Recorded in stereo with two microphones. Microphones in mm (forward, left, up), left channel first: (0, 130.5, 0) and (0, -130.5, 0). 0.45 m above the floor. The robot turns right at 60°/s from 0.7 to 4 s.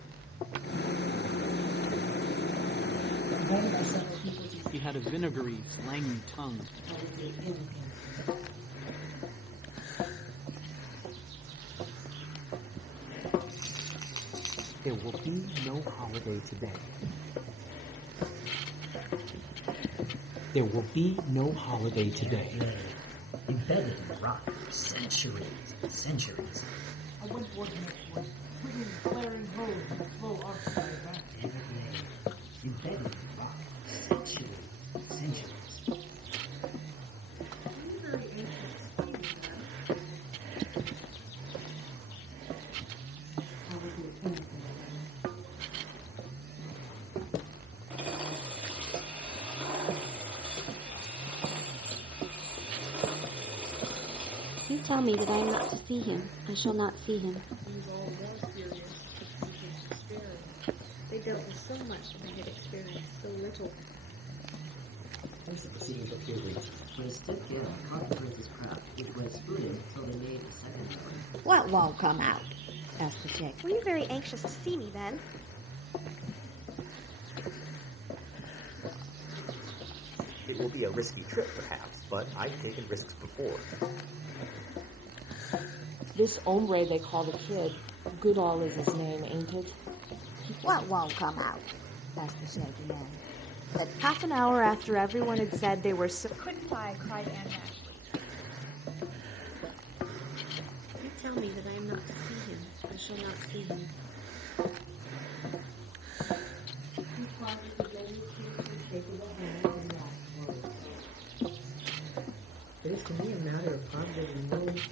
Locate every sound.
3.4 s a woman speaking: 25° left, 3 m; by 4.6 s 60° left, 3 m
4.7 s a man speaking: 5° left (ahead or behind), 0.8 m
6.9 s a woman speaking: 65° right (ahead or behind), 7.5 m
13.5 s keys jangling: 15° left (ahead or behind), 3 m
14.8 s a woman speaking: 10° right (ahead or behind), 0.9 m
20.5 s a woman speaking: 25° left (ahead or behind), 1.3 m
22.2 s a man speaking: 60° left (ahead or behind), 2.5 m
27.2 s a man speaking: 5° left (ahead or behind), 3 m
31.3 s a man speaking: 35° left (ahead or behind), 4.5 m
37.8 s a woman speaking: 65° right (ahead or behind), 3.5 m
43.7 s a woman speaking: 10° right (ahead or behind), 4.5 m
47.9 s hammering: 5° right (ahead or behind), 7.5 m
54.7 s a woman speaking: 20° right (ahead or behind), 1.0 m
57.6 s a woman speaking: 45° right (ahead or behind), 1.5 m
61.1 s a woman speaking: 40° left (ahead or behind), 1.5 m
65.5 s a man speaking: 25° right (ahead or behind), 7.5 m
67.0 s a man speaking: 75° left (ahead or behind), 3 m
71.5 s a woman speaking: 30° right (ahead or behind), 0.8 m
73.6 s a woman speaking: centre (ahead or behind), 0.8 m
80.5 s a man speaking: 10° right (ahead or behind), 1.8 m
86.2 s a woman speaking: 20° right (ahead or behind), 1.0 m
90.6 s a woman speaking: 15° left (ahead or behind), 0.7 m
94.0 s a woman speaking: centre (ahead or behind), 1.0 m
96.4 s a woman speaking: 5° left (ahead or behind), 2.5 m
101.0 s a woman speaking: 45° right (ahead or behind), 1.4 m
107.2 s a woman speaking: 30° right (ahead or behind), 8 m
112.8 s a man speaking: 45° right (ahead or behind), 1.9 m